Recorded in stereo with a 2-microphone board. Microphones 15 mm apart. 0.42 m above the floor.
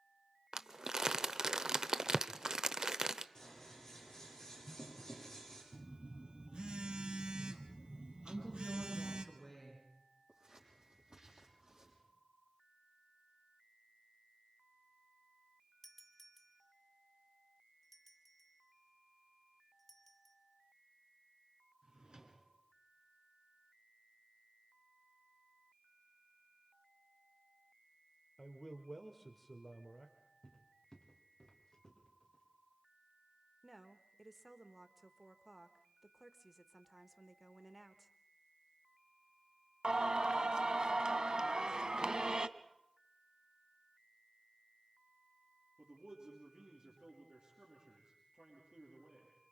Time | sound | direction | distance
0.5 | crumpling | 45° right (ahead or behind) | 0.7 m
3.4 | scissors | 35° left (ahead or behind) | 9.5 m
5.7 | a phone buzzing | 80° right | 1.6 m
8.2 | a woman speaking | 20° left (ahead or behind) | 6 m
10.3 | scissors | 50° right (ahead or behind) | 7 m
15.8 | a doorbell | 10° left (ahead or behind) | 1.9 m
21.8 | a drawer | 65° right (ahead or behind) | 3.5 m
28.4 | a man speaking | 10° left (ahead or behind) | 1.6 m
30.4 | footsteps | 45° left (ahead or behind) | 2.5 m
33.6 | a woman speaking | 5° right (ahead or behind) | 1.3 m
39.8 | singing | 60° right (ahead or behind) | 0.7 m
45.8 | a man speaking | 55° right (ahead or behind) | 6 m